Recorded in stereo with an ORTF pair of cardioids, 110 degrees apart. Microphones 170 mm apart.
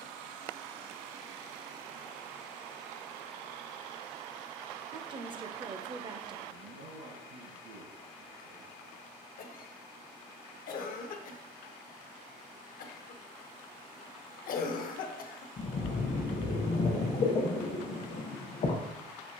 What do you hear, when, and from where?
4.9 s a woman speaking: 30° right, 0.5 m
6.5 s a man speaking: 70° right, 1.5 m
9.4 s a cough: 60° left, 0.7 m
15.6 s a splash: 45° left, 0.9 m